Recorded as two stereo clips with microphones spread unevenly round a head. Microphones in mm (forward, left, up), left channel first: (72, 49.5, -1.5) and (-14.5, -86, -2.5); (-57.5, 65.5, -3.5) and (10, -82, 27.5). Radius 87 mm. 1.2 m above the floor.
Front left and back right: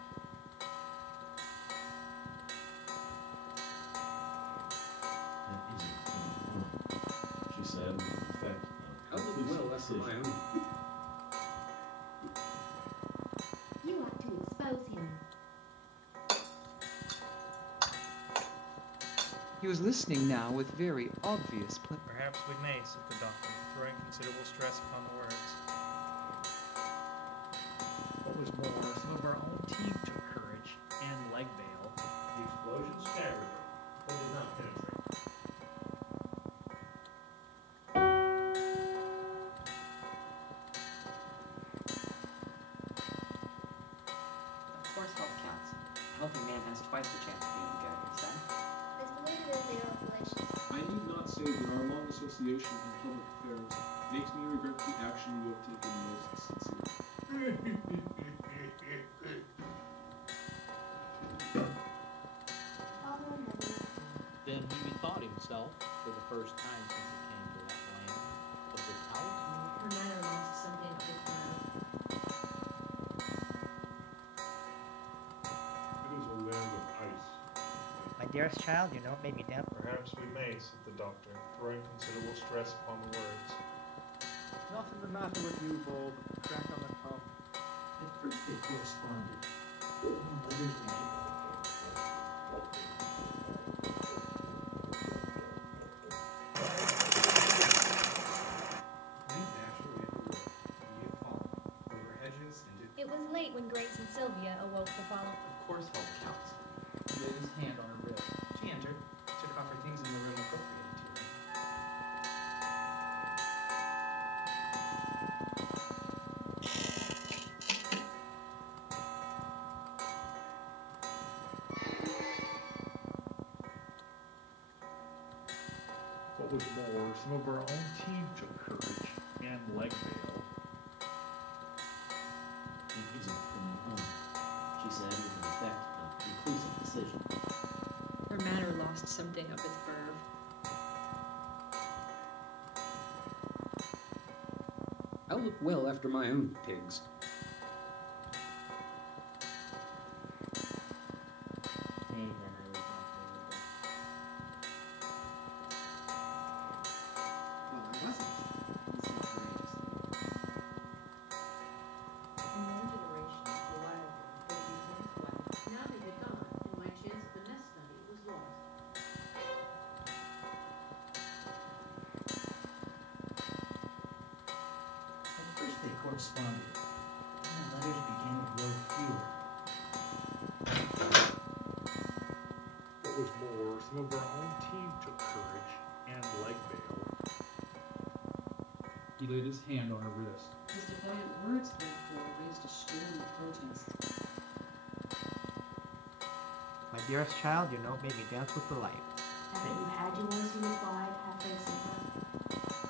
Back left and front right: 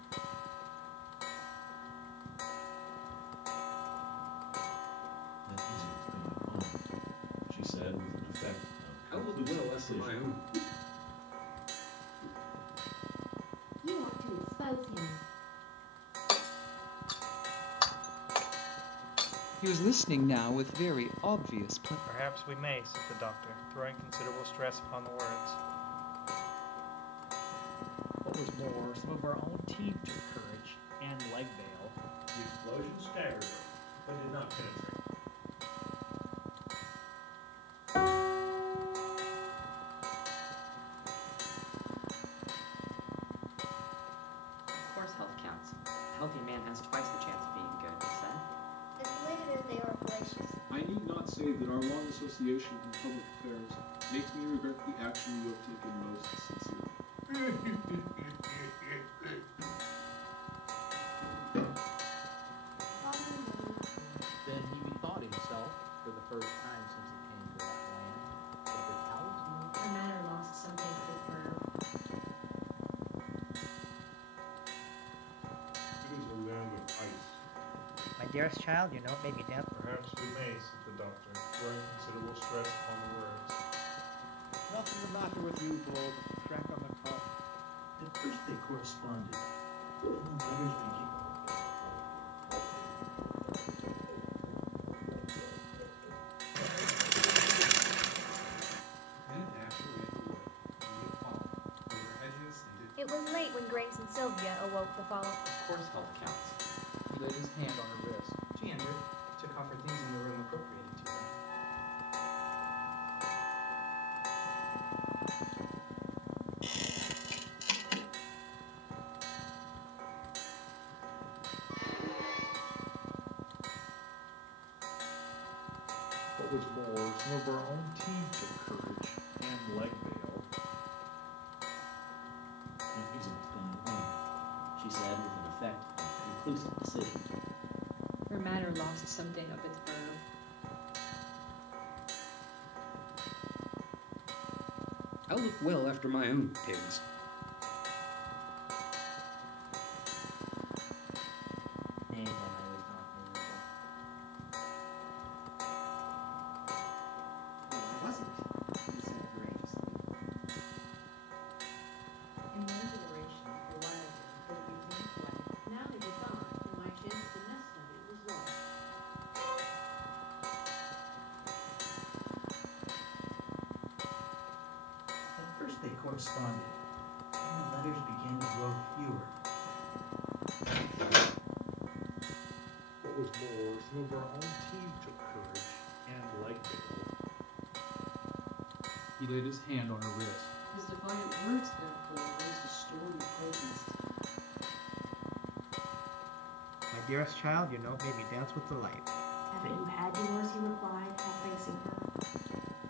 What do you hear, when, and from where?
5.5 s a man speaking: 90° left, 7 m
9.1 s a man speaking: 55° left, 4.5 m
10.5 s a whoosh: 75° left, 7.5 m
13.8 s a woman speaking: 55° left, 2 m
16.3 s hammering: 175° left, 1.4 m
19.6 s a woman speaking: 145° left, 0.6 m
22.1 s a man speaking: 165° right, 0.8 m
28.2 s a man speaking: 65° left, 1.3 m
32.3 s a man speaking: 105° left, 5 m
38.0 s a piano: straight behind, 3 m
44.7 s a man speaking: 110° left, 2.5 m
49.0 s a woman speaking: 100° left, 6 m
50.7 s a man speaking: 90° left, 8.5 m
57.3 s laughter: 130° left, 4 m
59.6 s a drawer: 75° left, 5 m
62.9 s a woman speaking: 130° left, 4.5 m
64.4 s a man speaking: 5° left, 1.2 m
69.8 s a woman speaking: 115° left, 4.5 m
76.0 s a man speaking: 90° left, 3.5 m
78.2 s a man speaking: 100° right, 0.5 m
79.7 s a man speaking: 5° left, 2 m
84.7 s a man speaking: 140° left, 1.2 m
88.0 s a man speaking: 100° left, 8 m
90.0 s scissors: 120° left, 4 m
96.5 s a bird: 50° right, 0.5 m
99.2 s a man speaking: 100° left, 5.5 m
103.0 s a woman speaking: 175° right, 1.0 m
105.4 s a man speaking: 125° left, 3.5 m
107.1 s a man speaking: 175° left, 1.1 m
108.6 s a man speaking: 45° left, 3.5 m
111.5 s a flute: 155° left, 1.4 m
116.6 s a squeak: 115° left, 2.5 m
121.7 s a squeak: 95° left, 6.5 m
126.4 s a man speaking: 55° left, 1.6 m
132.9 s a man speaking: 110° left, 2.5 m
138.3 s a woman speaking: 40° left, 2.5 m
145.3 s a man speaking: 120° left, 1.0 m
152.1 s a man speaking: 170° left, 2.5 m
157.7 s a man speaking: 80° left, 8 m
162.5 s a woman speaking: 90° left, 4.5 m
165.7 s a woman speaking: 45° left, 4 m
169.3 s a violin: 140° left, 3 m
175.4 s a man speaking: 70° left, 5.5 m
180.7 s a dog barking: 65° left, 1.8 m
183.0 s a man speaking: 15° right, 2.5 m
189.2 s a man speaking: straight behind, 2 m
190.7 s a woman speaking: 90° left, 9 m
196.9 s a man speaking: 50° right, 0.9 m
199.5 s a woman speaking: 145° left, 4 m